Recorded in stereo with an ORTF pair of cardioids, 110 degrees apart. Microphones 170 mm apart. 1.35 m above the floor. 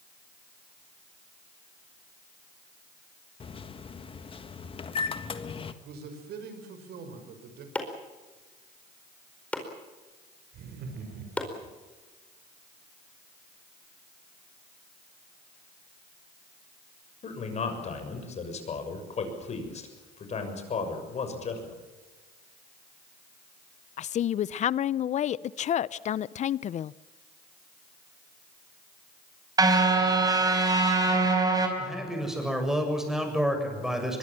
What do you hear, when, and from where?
3.4 s a microwave: 30° left, 1.6 m
5.8 s a man speaking: 70° right, 6 m
7.8 s chopping: 10° left, 4.5 m
10.5 s laughter: 70° right, 4.5 m
17.2 s a man speaking: 40° left, 6.5 m
24.0 s a woman speaking: 45° left, 0.6 m
29.6 s a car horn: 20° right, 5 m
31.8 s a man speaking: straight ahead, 7.5 m